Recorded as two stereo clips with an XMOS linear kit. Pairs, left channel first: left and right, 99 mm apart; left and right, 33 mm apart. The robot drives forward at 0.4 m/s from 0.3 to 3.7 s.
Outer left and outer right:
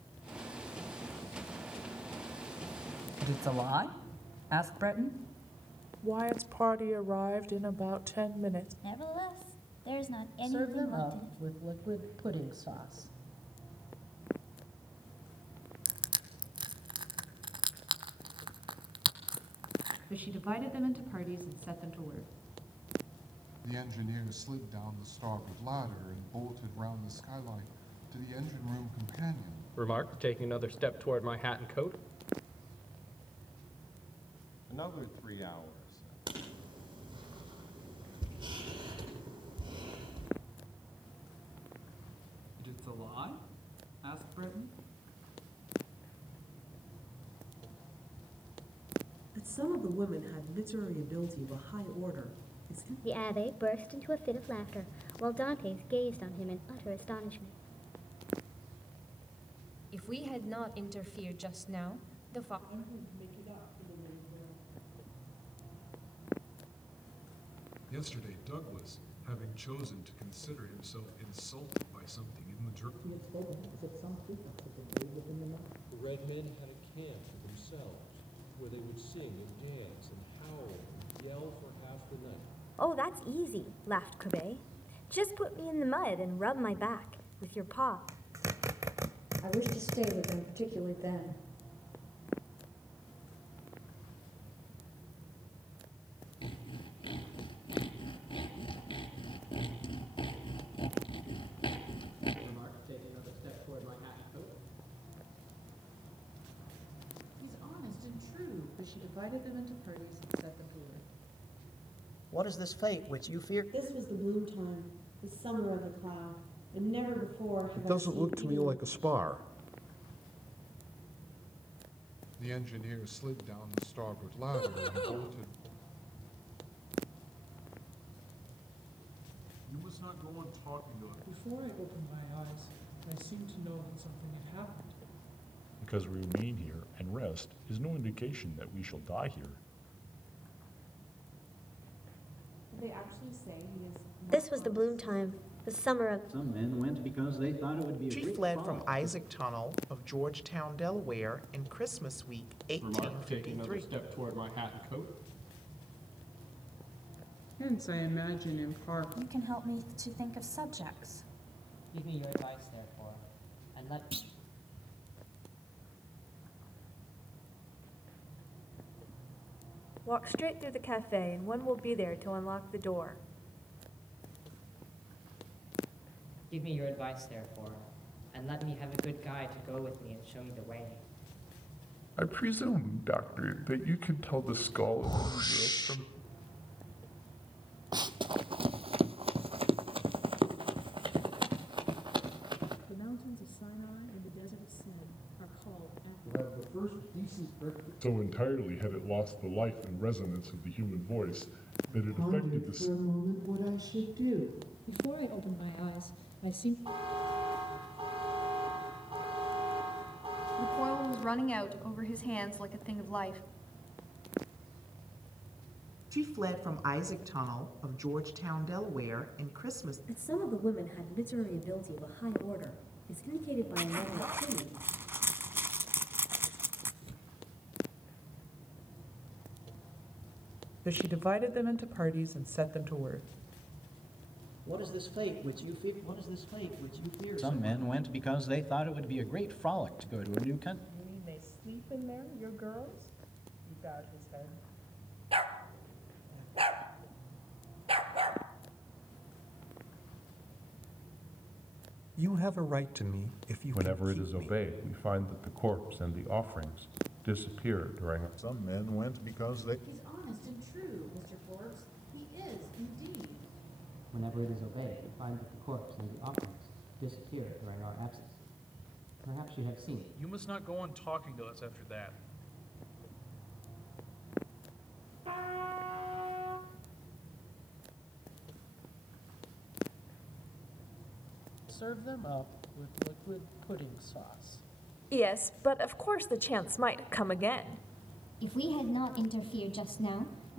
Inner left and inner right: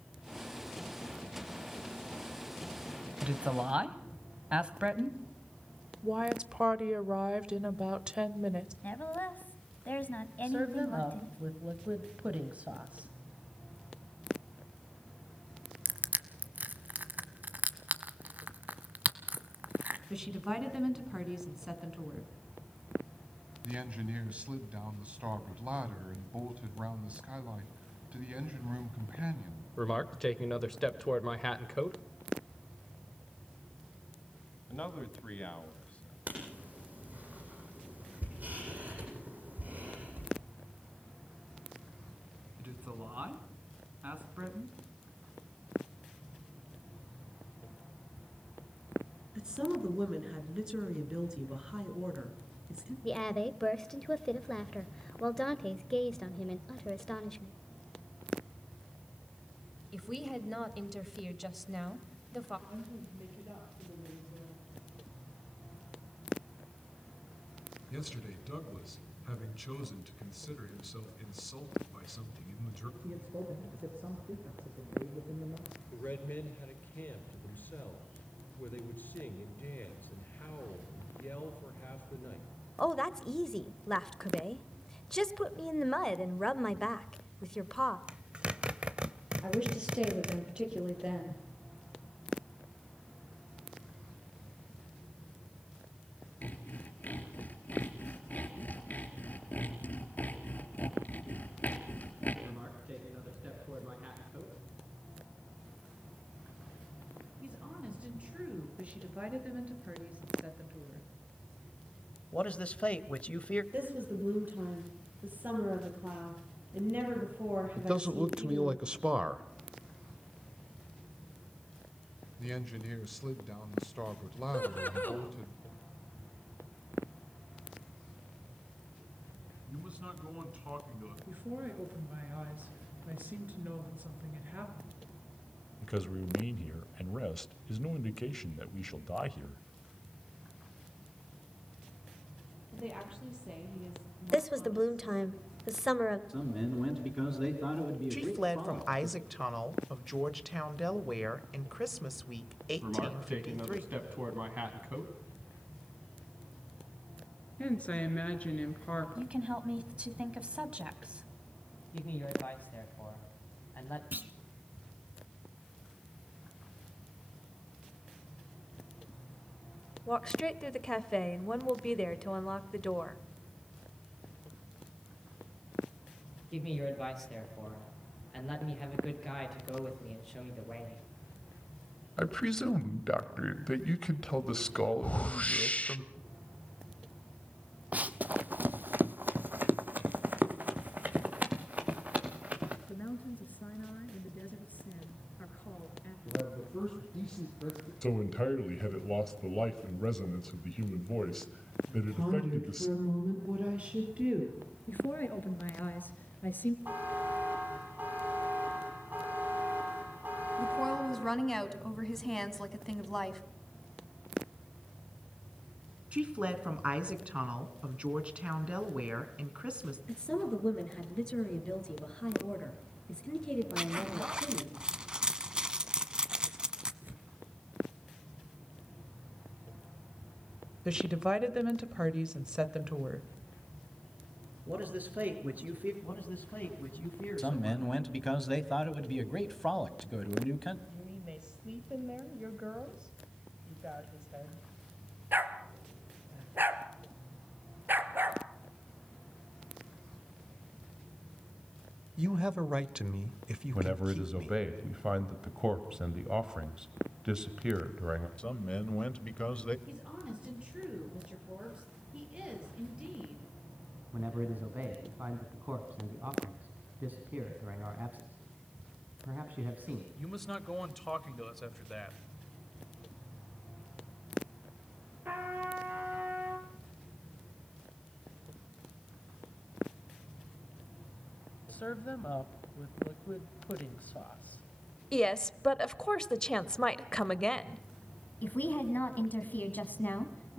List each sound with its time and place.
3.2 s a man speaking: 35° right (ahead or behind), 1.6 m; by 5.2 s 30° right (ahead or behind), 1.7 m
6.0 s a woman speaking: 25° right (ahead or behind), 0.9 m
8.8 s a woman speaking: 60° left (ahead or behind), 1.8 m
10.4 s a woman speaking: 45° right (ahead or behind), 1.9 m
15.8 s crushing: 55° right (ahead or behind), 1.1 m
20.1 s a woman speaking: 15° right (ahead or behind), 3.5 m
23.6 s a man speaking: 40° right (ahead or behind), 2.5 m
29.8 s a man speaking: 10° left (ahead or behind), 1.1 m
34.7 s a man speaking: 40° left (ahead or behind), 2.5 m
36.3 s writing: 55° right (ahead or behind), 9 m
42.6 s a man speaking: 55° right (ahead or behind), 3.5 m
49.4 s a woman speaking: 25° right (ahead or behind), 5 m
53.0 s a woman speaking: 15° left (ahead or behind), 0.9 m
59.9 s a woman speaking: centre (ahead or behind), 1.8 m
62.7 s a woman speaking: 80° right, 6.5 m
67.9 s a man speaking: centre (ahead or behind), 3.5 m
73.0 s a man speaking: 80° right, 5 m
75.9 s a man speaking: 65° left (ahead or behind), 5.5 m
82.8 s a woman speaking: 15° left (ahead or behind), 1.0 m
88.1 s a zipper: 30° right (ahead or behind), 1.0 m
89.4 s a woman speaking: 30° right (ahead or behind), 7 m
96.4 s sawing: 60° left (ahead or behind), 4 m
102.4 s a man speaking: 45° right (ahead or behind), 5 m
107.4 s a woman speaking: 40° right (ahead or behind), 7 m
108.8 s a woman speaking: 45° right (ahead or behind), 5 m
112.3 s a man speaking: 40° left (ahead or behind), 1.4 m
113.7 s a woman speaking: 65° right (ahead or behind), 9 m
117.8 s a man speaking: 25° right (ahead or behind), 1.0 m
122.4 s a man speaking: 5° left (ahead or behind), 1.2 m
124.5 s laughter: 70° left (ahead or behind), 4.5 m
129.7 s a man speaking: 40° right (ahead or behind), 4 m
131.3 s a woman speaking: 60° right (ahead or behind), 5.5 m
135.8 s a man speaking: 10° left (ahead or behind), 1.2 m
142.7 s a woman speaking: 30° right (ahead or behind), 7.5 m
144.3 s a woman speaking: 10° right (ahead or behind), 1.3 m
146.3 s a man speaking: 15° right (ahead or behind), 3.5 m
148.1 s a woman speaking: centre (ahead or behind), 1.3 m
152.8 s a man speaking: 60° right (ahead or behind), 3 m
157.6 s a woman speaking: 35° left (ahead or behind), 4 m
159.2 s a woman speaking: 35° right (ahead or behind), 2 m
161.9 s a man speaking: 60° left (ahead or behind), 2.5 m
164.1 s a clunk: 70° right (ahead or behind), 1.3 m
170.1 s a woman speaking: 20° left (ahead or behind), 1.2 m
176.5 s a man speaking: 5° left (ahead or behind), 6.5 m
182.2 s a man speaking: 20° left (ahead or behind), 1.6 m
185.0 s a whoosh: 45° left (ahead or behind), 0.9 m
187.9 s running footsteps: 45° right (ahead or behind), 0.9 m; by 192.8 s 50° right (ahead or behind), 2.5 m
192.9 s a woman speaking: 55° left (ahead or behind), 5 m
196.2 s a man speaking: 5° left (ahead or behind), 9.5 m
198.0 s a man speaking: 10° left (ahead or behind), 1.8 m
201.9 s a woman speaking: 40° right (ahead or behind), 7 m
204.9 s a woman speaking: 70° left (ahead or behind), 4.5 m
206.8 s a buzzer: 70° right (ahead or behind), 9 m
210.6 s a woman speaking: 15° left (ahead or behind), 2 m
216.1 s a woman speaking: 35° right (ahead or behind), 3.5 m
220.1 s a woman speaking: 20° left (ahead or behind), 6 m
223.8 s a zipper: 25° right (ahead or behind), 1.2 m
227.0 s tearing paper: 75° right (ahead or behind), 4.5 m
230.8 s a woman speaking: 25° right (ahead or behind), 1.2 m
234.7 s a man speaking: 55° right (ahead or behind), 5 m
236.0 s a man speaking: 65° left (ahead or behind), 3 m
237.4 s a man speaking: 10° left (ahead or behind), 1.8 m
240.9 s a woman speaking: 25° right (ahead or behind), 1.6 m
245.3 s a dog barking: 75° right (ahead or behind), 1.7 m
252.2 s a man speaking: 25° right (ahead or behind), 0.9 m
253.7 s a man speaking: 20° right (ahead or behind), 1.5 m
258.4 s a man speaking: 35° left (ahead or behind), 1.3 m
259.9 s a woman speaking: 35° right (ahead or behind), 8.5 m
264.1 s a man speaking: 65° right (ahead or behind), 2.5 m
270.2 s a man speaking: 10° left (ahead or behind), 1.3 m
275.2 s a trumpet: 85° right, 3.5 m
281.7 s a woman speaking: 50° left (ahead or behind), 1.6 m
285.1 s a woman speaking: 20° left (ahead or behind), 1.0 m
288.4 s a woman speaking: 65° left (ahead or behind), 2.0 m